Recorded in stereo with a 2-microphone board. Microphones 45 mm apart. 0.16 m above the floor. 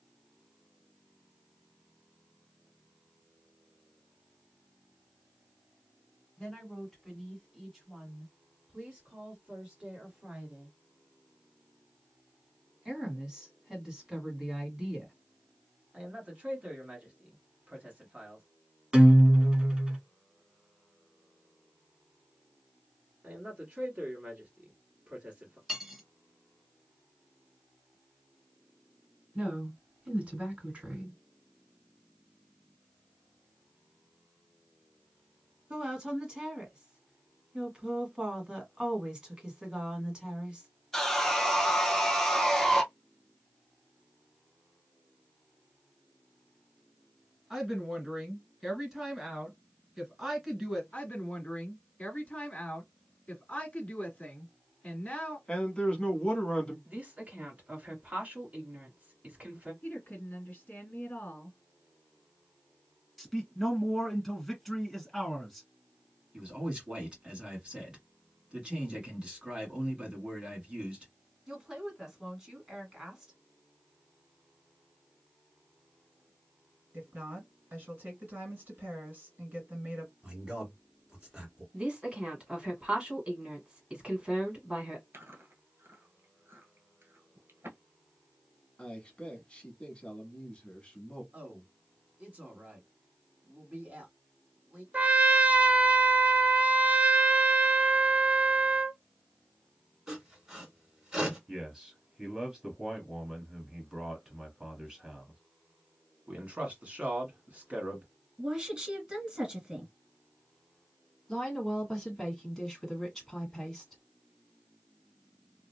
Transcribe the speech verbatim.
Then I wrote beneath each one, "Please call Thursday or Friday." Aramis had discovered the idea. "I am not a traitor, Your Majesty," protested Files. I am not a traitor, Your Majesty, protested Files. No, in the tobacco trade. Go out on the terrace. Your poor father always took his cigar on the terrace. I've been wondering every time out if I could do it. I've been wondering every time out if I could do a thing, and now... And there's no water around him. This account of her partial ignorance is confirmed. Peter couldn't understand me at all. Speak no more until victory is ours. He was always white, as I've said. The change I can describe only by the word I've used. You'll play with us, won't you? Eric asked. If not, I shall take the diamonds to Paris and get them made up. My God, what's that for? This account of her partial ignorance is confirmed by her... I expect she thinks I'll amuse her some more. Oh, it's all right. We'll be out. Wait. Yes, he loves the white woman whom he brought to my father's house. We entrust the shard, the scarab. Why should she have done such a thing? Line a well-buttered baking dish with a rich pie paste.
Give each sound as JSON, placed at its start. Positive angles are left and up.
{"t": 6.4, "sound": "a woman speaking", "side_deg": 10, "distance_m": 1.8}
{"t": 12.8, "sound": "a woman speaking", "side_deg": -15, "distance_m": 1.4}
{"t": 15.9, "sound": "a man speaking", "side_deg": -35, "distance_m": 1.5}
{"t": 18.9, "sound": "a guitar", "side_deg": -20, "distance_m": 1.0}
{"t": 23.2, "sound": "a man speaking", "side_deg": -35, "distance_m": 1.6}
{"t": 25.7, "sound": "cutlery clinking", "side_deg": -5, "distance_m": 0.8}
{"t": 29.4, "sound": "a woman speaking", "side_deg": -30, "distance_m": 2.0}
{"t": 35.7, "sound": "a woman speaking", "side_deg": -20, "distance_m": 1.2}
{"t": 40.9, "sound": "sawing", "side_deg": 5, "distance_m": 0.7}
{"t": 47.5, "sound": "a woman speaking", "side_deg": -5, "distance_m": 1.5}
{"t": 50.9, "sound": "a woman speaking", "side_deg": 30, "distance_m": 1.7}
{"t": 55.5, "sound": "a man speaking", "side_deg": 25, "distance_m": 1.1}
{"t": 56.9, "sound": "a woman speaking", "side_deg": -35, "distance_m": 1.9}
{"t": 59.8, "sound": "a woman speaking", "side_deg": 40, "distance_m": 1.9}
{"t": 63.2, "sound": "a man speaking", "side_deg": 0, "distance_m": 1.5}
{"t": 66.3, "sound": "a man speaking", "side_deg": -25, "distance_m": 1.5}
{"t": 71.5, "sound": "a woman speaking", "side_deg": -10, "distance_m": 1.6}
{"t": 76.9, "sound": "a woman speaking", "side_deg": -50, "distance_m": 2.0}
{"t": 80.2, "sound": "a man speaking", "side_deg": -25, "distance_m": 1.7}
{"t": 81.7, "sound": "a woman speaking", "side_deg": -25, "distance_m": 1.5}
{"t": 85.1, "sound": "chewing", "side_deg": -65, "distance_m": 1.1}
{"t": 88.8, "sound": "a man speaking", "side_deg": 25, "distance_m": 1.2}
{"t": 91.3, "sound": "a man speaking", "side_deg": -30, "distance_m": 1.7}
{"t": 94.9, "sound": "a trumpet", "side_deg": -30, "distance_m": 0.6}
{"t": 100.1, "sound": "sawing", "side_deg": -15, "distance_m": 2.0}
{"t": 101.5, "sound": "a man speaking", "side_deg": -5, "distance_m": 1.2}
{"t": 106.3, "sound": "a man speaking", "side_deg": -35, "distance_m": 1.4}
{"t": 108.4, "sound": "a woman speaking", "side_deg": -20, "distance_m": 2.0}
{"t": 111.3, "sound": "a woman speaking", "side_deg": 5, "distance_m": 1.7}